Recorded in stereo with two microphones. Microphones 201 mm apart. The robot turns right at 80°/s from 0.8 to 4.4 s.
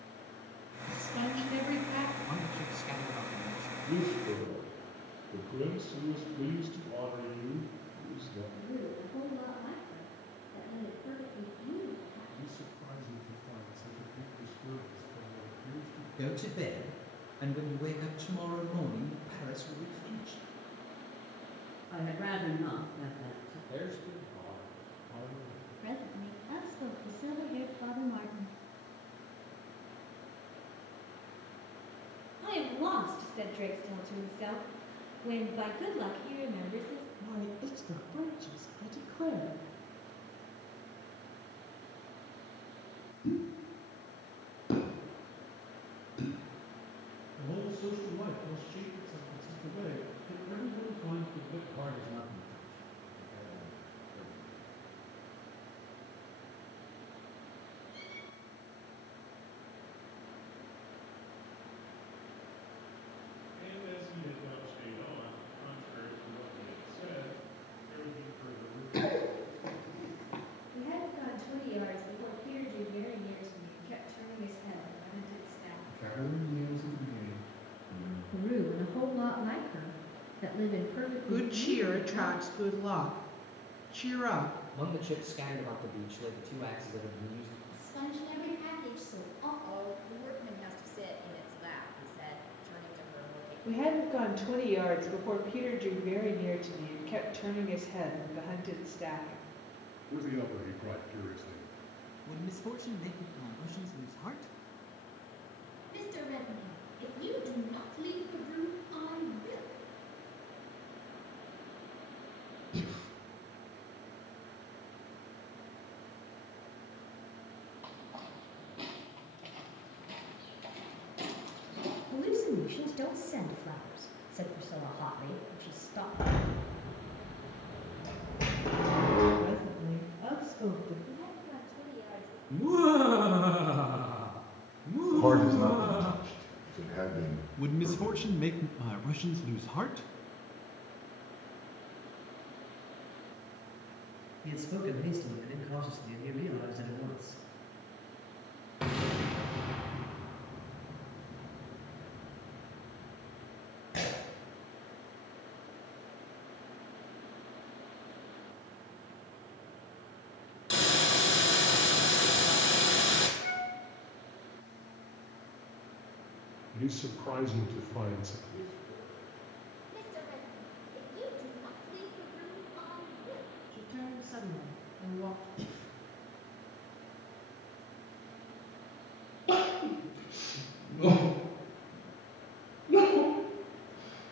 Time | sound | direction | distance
0.9 | a woman speaking | 155° right | 2 m
2.2 | a man speaking | 15° left (ahead or behind) | 1.1 m
3.8 | a man speaking | 65° right (ahead or behind) | 5 m
8.5 | a woman speaking | 70° left (ahead or behind) | 4 m
12.3 | a man speaking | 40° left (ahead or behind) | 5 m
16.2 | a man speaking | 20° left (ahead or behind) | 3 m
21.9 | a woman speaking | 15° left (ahead or behind) | 1.9 m
23.7 | a man speaking | 15° left (ahead or behind) | 4 m
25.8 | a woman speaking | 40° right (ahead or behind) | 2.0 m
32.4 | a woman speaking | 35° right (ahead or behind) | 3.5 m
37.2 | a woman speaking | 25° right (ahead or behind) | 2 m
43.2 | a pop | 75° left (ahead or behind) | 5 m
47.4 | a man speaking | 45° left (ahead or behind) | 4 m
51.7 | a man speaking | 45° right (ahead or behind) | 3.5 m
57.9 | a squeak | 75° left (ahead or behind) | 7.5 m
63.5 | a man speaking | 80° left | 7 m
68.9 | running footsteps | 45° left (ahead or behind) | 3.5 m
70.7 | a woman speaking | 75° left (ahead or behind) | 7.5 m
75.9 | a man speaking | 65° left (ahead or behind) | 5 m
78.3 | a woman speaking | 50° left (ahead or behind) | 2.5 m
81.3 | a woman speaking | centre (ahead or behind) | 2 m
84.7 | a man speaking | 30° right (ahead or behind) | 4.5 m
87.7 | a woman speaking | 65° left (ahead or behind) | 6 m
89.6 | a woman speaking | 50° right (ahead or behind) | 2.5 m
93.7 | a woman speaking | 5° left (ahead or behind) | 3.5 m
100.1 | a man speaking | 55° right (ahead or behind) | 2.5 m
102.3 | a man speaking | 15° left (ahead or behind) | 1.1 m
105.9 | a woman speaking | 65° left (ahead or behind) | 4 m
112.7 | breathing | 30° right (ahead or behind) | 1.6 m
117.8 | footsteps | 10° right (ahead or behind) | 1.9 m
122.1 | a woman speaking | 45° left (ahead or behind) | 2 m
126.1 | a door slam | 40° left (ahead or behind) | 5.5 m
129.4 | a woman speaking | 40° right (ahead or behind) | 4 m
131.1 | a woman speaking | 25° right (ahead or behind) | 3 m
132.5 | laughter | 15° right (ahead or behind) | 1.7 m
135.1 | a man speaking | 5° left (ahead or behind) | 4.5 m
137.6 | a man speaking | 5° left (ahead or behind) | 1.1 m
144.4 | a man speaking | 60° right (ahead or behind) | 3.5 m
148.8 | an explosion | 5° right (ahead or behind) | 3 m
153.9 | breaking glass | 80° left | 7.5 m
160.7 | a hiss | 75° left (ahead or behind) | 1.4 m
163.4 | a flute | 65° left (ahead or behind) | 6 m
166.7 | a man speaking | centre (ahead or behind) | 3.5 m
168.5 | a man speaking | 80° left | 7.5 m
169.9 | a woman speaking | 10° left (ahead or behind) | 5 m
173.7 | a woman speaking | 10° right (ahead or behind) | 2 m
175.6 | breathing | 35° right (ahead or behind) | 2.5 m
179.5 | crying | 65° left (ahead or behind) | 5.5 m